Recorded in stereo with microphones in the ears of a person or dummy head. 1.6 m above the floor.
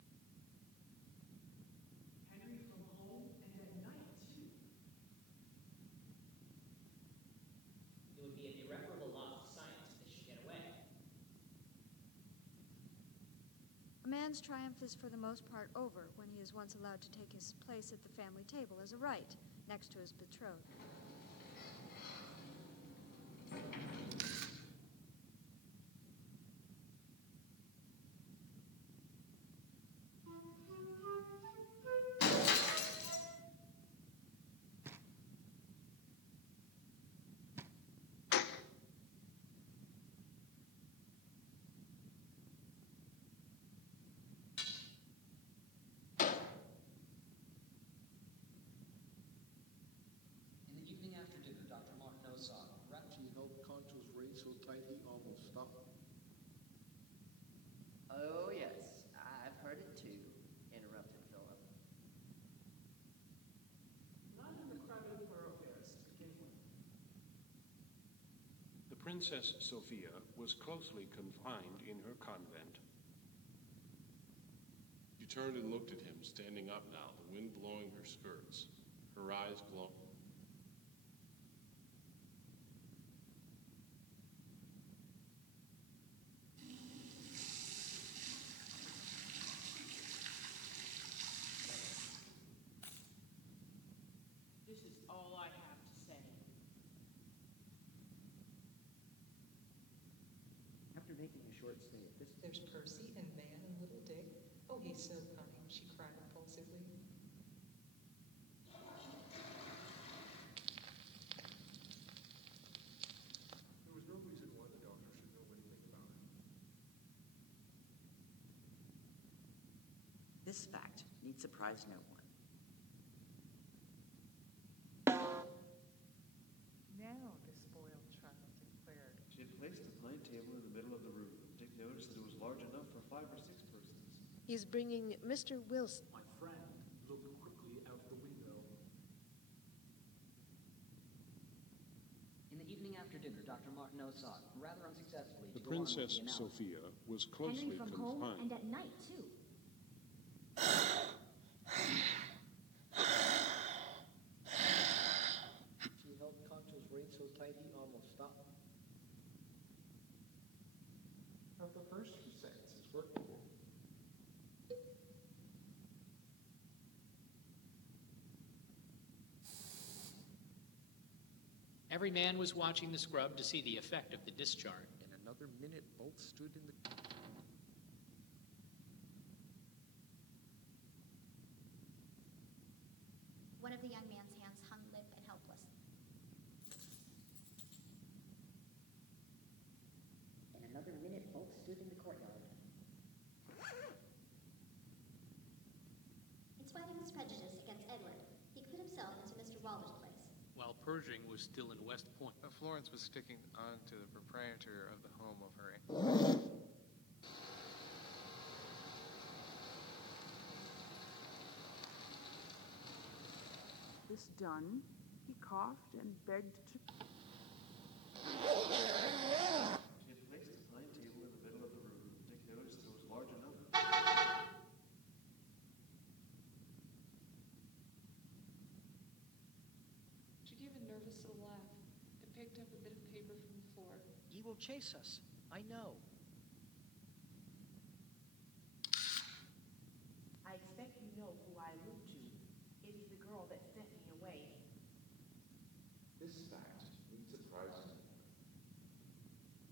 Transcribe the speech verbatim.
A man's triumph is for the most part over when he is once allowed to take his place at the family table as a right, next to his betrothed. Doctor Martin Ossoff, perhaps you know Concho's rein so tight he almost stopped. Oh, yes, I've heard it too, interrupted Philip. Not in the crowded thoroughfares to begin with. The Princess Sophia was closely confined in her convent. She turned and looked at him, standing up now, the wind blowing her skirts, her eyes glowing. This is all I have to say. After making a short stay at this... There's Percy and Van and little Dick. Oh, he's so kind, she cried impulsively. There was no reason why the doctor should know anything about it. This fact need surprise no one. Now, the spoiled child declared. She had placed a pine table in the middle of the room. Dick noticed that it was large enough for five or six persons. He's bringing Mister Wilson. My friend looked quickly out the window. In the evening after dinner, Doctor Martineau sought, rather unsuccessfully, the Princess the Sophia was closely Henry from confined. Home and at night, too. She held Concho's rein so tight he almost stopped. Of the first few sentences working. Every man was watching the scrub to see the effect of the discharge. In another minute, both stood in the... One of the young man's hands hung limp and helpless. In another minute, both stood in the courtyard. In spite of his prejudice against Edward, he put himself into Mister Waller's place. While Pershing was still in West Point. But Florence was sticking on to the proprietor of the home of her... This done, he coughed and begged to... She had placed a pine table in the middle of the room. Dick noticed it was large enough. She gave a nervous little laugh and picked up a bit of paper from the floor. Ye will chase us, I know. I expect you know who I allude to. It is the girl that sent me away. This fact needs surprising.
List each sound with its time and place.
2.2 s a woman speaking: 65° left (ahead or behind), 9.5 m
8.2 s a man speaking: 5° left (ahead or behind), 8.5 m
14.0 s a woman speaking: 80° left, 0.6 m
20.6 s a sliding door: 55° left (ahead or behind), 9 m
24.1 s a camera shutter: 70° right (ahead or behind), 3 m
30.3 s a flute: 80° right, 7 m
32.2 s breaking glass: 65° left (ahead or behind), 7.5 m
34.9 s knocking: 10° right (ahead or behind), 0.8 m
38.3 s a gunshot: 50° left (ahead or behind), 0.8 m
44.6 s dishes clattering: 55° left (ahead or behind), 5.5 m
46.2 s a gunshot: 45° left (ahead or behind), 1.9 m
50.7 s a man speaking: 20° right (ahead or behind), 10 m
53.1 s a man speaking: 80° right, 3 m
58.1 s a woman speaking: 55° right (ahead or behind), 3 m
64.3 s a woman speaking: 85° right, 7.5 m
68.9 s a man speaking: 15° left (ahead or behind), 2 m
75.2 s a man speaking: 45° right (ahead or behind), 2 m
86.6 s a running tap: 40° right (ahead or behind), 7.5 m
92.8 s a dropped coin: 5° left (ahead or behind), 3.5 m
94.7 s a woman speaking: 25° left (ahead or behind), 4.5 m
100.9 s a man speaking: 45° left (ahead or behind), 1.6 m
102.4 s a woman speaking: 35° right (ahead or behind), 6.5 m
108.7 s a toilet flushing: 35° left (ahead or behind), 7.5 m
110.6 s frying: 30° right (ahead or behind), 2.5 m
113.8 s a man speaking: 70° right (ahead or behind), 5.5 m
120.5 s a man speaking: 75° left (ahead or behind), 1.5 m
125.1 s a snare drum: 15° right (ahead or behind), 1.1 m
126.9 s a woman speaking: 15° right (ahead or behind), 2.0 m
129.3 s a man speaking: 30° left (ahead or behind), 3.5 m
134.5 s a woman speaking: 45° left (ahead or behind), 0.5 m
136.1 s a man speaking: 90° right, 6 m
142.5 s a man speaking: centre (ahead or behind), 2 m
145.5 s a man speaking: 30° left (ahead or behind), 0.6 m
147.4 s a woman speaking: 25° right (ahead or behind), 1.8 m
150.6 s a gasp: 35° right (ahead or behind), 0.8 m
156.0 s a man speaking: 45° right (ahead or behind), 2.5 m
161.6 s a man speaking: 75° right (ahead or behind), 2.5 m
163.2 s a thud: 10° right (ahead or behind), 1.7 m
164.7 s a cowbell: 25° right (ahead or behind), 3.5 m
169.4 s a hiss: 65° right (ahead or behind), 9 m
171.9 s a man speaking: 60° left (ahead or behind), 1.3 m
175.0 s a man speaking: 65° right (ahead or behind), 1.0 m
176.8 s a cupboard door: 25° right (ahead or behind), 1.2 m
183.6 s a woman speaking: 80° right, 2.5 m
186.6 s a dropped coin: 20° left (ahead or behind), 5.5 m
190.5 s a man speaking: 40° right (ahead or behind), 3.5 m
193.4 s a zipper: 45° left (ahead or behind), 0.9 m
196.6 s a woman speaking: 15° right (ahead or behind), 6 m
200.6 s a man speaking: 70° left (ahead or behind), 0.9 m
202.4 s a man speaking: 55° left (ahead or behind), 0.8 m
205.9 s a zipper: 30° left (ahead or behind), 1.3 m
207.2 s crushing: 30° left (ahead or behind), 8 m
214.1 s a woman speaking: 70° left (ahead or behind), 0.5 m
216.9 s a zipper: 30° right (ahead or behind), 0.8 m
220.0 s a man speaking: 35° left (ahead or behind), 8 m
223.7 s a car horn: 20° right (ahead or behind), 7.5 m
230.5 s a woman speaking: 5° left (ahead or behind), 5 m
234.3 s a man speaking: centre (ahead or behind), 1.2 m
238.8 s a camera shutter: 45° left (ahead or behind), 3.5 m
240.4 s a woman speaking: 5° right (ahead or behind), 3.5 m
246.2 s a man speaking: 40° right (ahead or behind), 5 m